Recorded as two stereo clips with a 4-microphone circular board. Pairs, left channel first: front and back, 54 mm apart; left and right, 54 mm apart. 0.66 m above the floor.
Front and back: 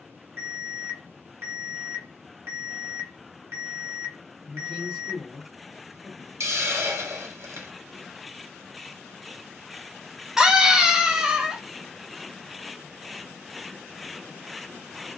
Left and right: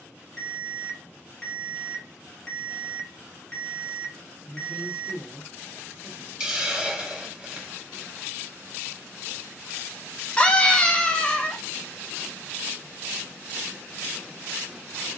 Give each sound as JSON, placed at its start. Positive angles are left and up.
{"t": 0.4, "sound": "an alarm", "azimuth_deg": 155, "distance_m": 1.0}
{"t": 4.5, "sound": "a man speaking", "azimuth_deg": 55, "distance_m": 1.1}
{"t": 6.4, "sound": "a hiss", "azimuth_deg": -165, "distance_m": 0.7}
{"t": 10.4, "sound": "a scream", "azimuth_deg": 120, "distance_m": 0.6}